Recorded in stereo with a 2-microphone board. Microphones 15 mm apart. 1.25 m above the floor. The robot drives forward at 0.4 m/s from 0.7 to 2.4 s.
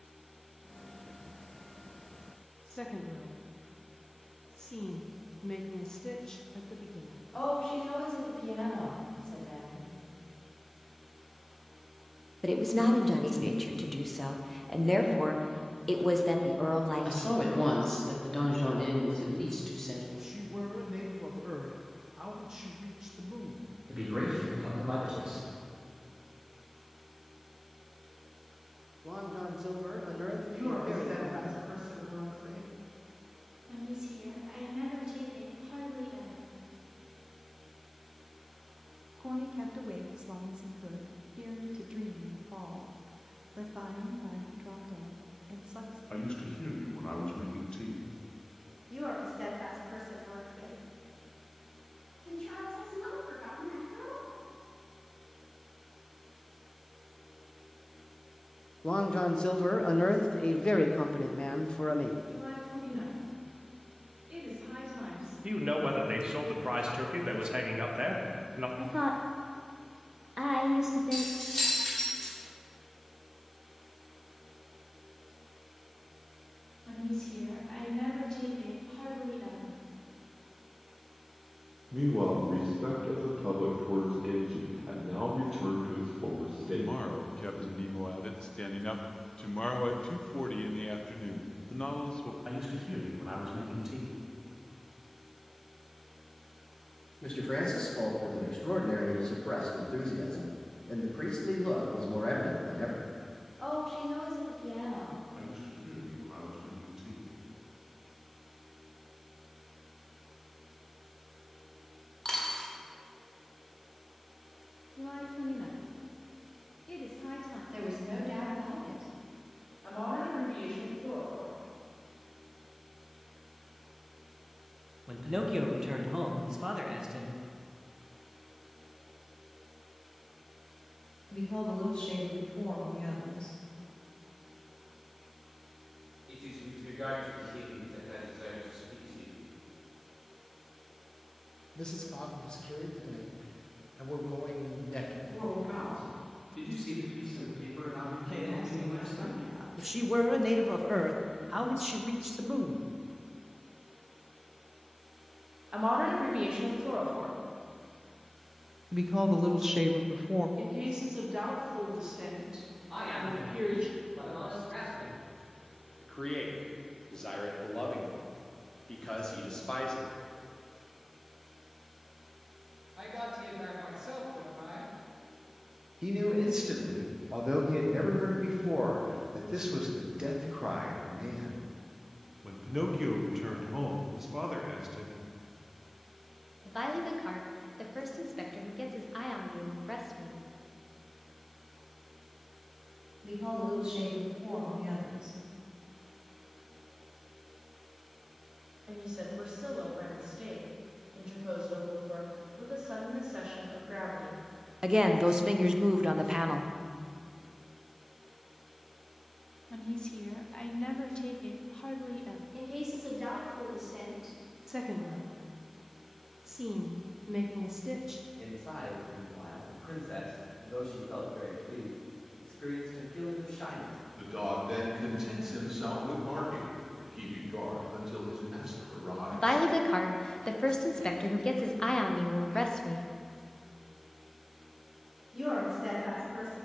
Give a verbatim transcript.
Second row. Scene, making a stitch at the beginning. Oh, she's always at the piano, said Fanny. But it was not in Johnny's nature to do so, and therefore it was that the Earl liked. I saw at once that the Donjon Inn was at least two centuries. If she were a native of Earth, how would she reach the moon? It'd be great for a couple of months. Long John Silver on Earth. You are very that as a person of our faith. When he's here, I have never taken hardly ever. Corny kept awake as long as he could, fearing to dream and fall. But by and by he dropped off and slept. I used to hear you when I was making tea. You are a steadfast person of our faith. And Charles has not forgotten after all. Long John Silver unearthed a very competent man for a mate. July twenty-ninth. It is high time. Do you know whether they sold the prize turkey that was hanging up there? No. I thought... I used to think... When he's here, I never take it hardly ever. Meanwhile, respect of the public towards Genji had now returned to its former state. Tomorrow, Captain Nemo added, standing up. Tomorrow at two forty in the afternoon. The Nautilus will... I used to hear you when I was making tea. Mister Francis spoke with an extraordinarily suppressed enthusiasm, and the priestly look was more evident than ever. Oh, she's always at the piano. I used to hear you when I was making tea. July twenty-ninth. It is high time. There was no doubt about it. A modern abbreviation of chloroform. When Pinocchio returned home, his father asked him, "We call the little shade of form on the others." It is with regard to the hearing that I desire to speak to you. Missus Fogg was carried tonight, and we're going naked. Oh, God. Did you see the piece of paper about the candle last night? If she were a native of Earth, how would she reach the moon? A modern abbreviation of chloroform. We call the little shade of form. In cases of doubtful descent, I am an peerage, but an honest craftsman. Create, desire it lovingly, because he despises it. I got to get back myself, don't I? He knew instantly, although he had never heard before, that this was the death cry of man. When Pinocchio returned home, his father asked him, "If I leave a cart, the first inspector who gets his eye on you will arrest me." We call the little shade of form on the others. And you said Priscilla ran the state, interposed Oglethorpe with a sudden accession of gravity. Again, those fingers moved on the panel. When he's here, I never take it hardly ever. In cases of doubtful descent. Second row. Scene, making a stitch. Inside, meanwhile, the princess, though she felt very pleased, experienced a feeling of shyness. The dog then contents himself with barking, keeping guard until his master arrives. If I leave the cart, the first inspector who gets his eye on me will arrest me. You are a steadfast person.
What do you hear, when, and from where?
2.7 s a woman speaking: 35° left (ahead or behind), 0.5 m
7.3 s a woman speaking: 85° left, 2.5 m
12.4 s a woman speaking: centre (ahead or behind), 0.7 m
17.1 s a woman speaking: 20° left (ahead or behind), 1.0 m
20.1 s a man speaking: 35° right (ahead or behind), 0.6 m
23.9 s a man speaking: 65° right (ahead or behind), 1.9 m
29.0 s a man speaking: 30° right (ahead or behind), 1.0 m
30.5 s a woman speaking: 85° right, 2.5 m
33.7 s a woman speaking: 55° right (ahead or behind), 2.5 m
39.2 s a woman speaking: 85° right, 0.7 m
46.1 s a man speaking: 65° left (ahead or behind), 1.1 m
48.9 s a woman speaking: 15° right (ahead or behind), 1.8 m
52.2 s a woman speaking: 80° left, 2 m
58.8 s a man speaking: 85° left, 0.6 m
62.3 s a woman speaking: 80° right, 3 m
65.4 s a man speaking: 70° right (ahead or behind), 0.9 m
68.8 s a woman speaking: 30° right (ahead or behind), 0.5 m
71.1 s keys jangling: 20° left (ahead or behind), 2.5 m
76.8 s a woman speaking: 45° left (ahead or behind), 3 m
81.9 s a man speaking: 15° right (ahead or behind), 0.9 m
86.7 s a man speaking: 60° left (ahead or behind), 0.7 m
92.5 s a man speaking: 25° right (ahead or behind), 1.7 m
97.2 s a man speaking: 75° left (ahead or behind), 1.2 m
103.6 s a woman speaking: 5° left (ahead or behind), 1.7 m
105.3 s a man speaking: 35° right (ahead or behind), 1.6 m
112.2 s a dropped coin: 45° left (ahead or behind), 1.3 m
115.0 s a woman speaking: 60° left (ahead or behind), 0.7 m
117.7 s a woman speaking: 75° right (ahead or behind), 2.5 m
119.8 s a woman speaking: 85° left, 2.5 m
125.1 s a man speaking: 35° right (ahead or behind), 0.9 m
131.3 s a woman speaking: 85° left, 1.6 m
136.3 s a man speaking: 45° right (ahead or behind), 3 m
141.8 s a man speaking: 60° left (ahead or behind), 1.0 m
145.3 s a man speaking: 15° left (ahead or behind), 1.7 m
148.3 s a woman speaking: 40° right (ahead or behind), 1.3 m
149.8 s a man speaking: 10° right (ahead or behind), 0.7 m
155.7 s a woman speaking: 85° right, 1.3 m
158.9 s a woman speaking: 25° right (ahead or behind), 0.6 m
160.6 s a woman speaking: 70° right (ahead or behind), 1.6 m
162.9 s a man speaking: 5° left (ahead or behind), 2.0 m
166.0 s a man speaking: 45° left (ahead or behind), 1.2 m
173.0 s a woman speaking: 50° right (ahead or behind), 2.0 m
176.0 s a man speaking: 50° right (ahead or behind), 1.1 m
182.4 s a man speaking: 25° right (ahead or behind), 0.8 m
186.7 s a woman speaking: 15° right (ahead or behind), 0.8 m
193.2 s a woman speaking: 50° right (ahead or behind), 2.5 m
198.9 s a woman speaking: 75° right (ahead or behind), 1.8 m
204.8 s a woman speaking: 55° right (ahead or behind), 0.5 m
209.7 s a woman speaking: 60° left (ahead or behind), 0.7 m
212.5 s a woman speaking: 25° right (ahead or behind), 1.8 m
214.7 s a woman speaking: 30° right (ahead or behind), 0.5 m
218.4 s a man speaking: 55° left (ahead or behind), 2.0 m
224.2 s a man speaking: 30° right (ahead or behind), 1.9 m
229.3 s a woman speaking: 40° left (ahead or behind), 0.7 m
235.3 s a woman speaking: 30° right (ahead or behind), 3 m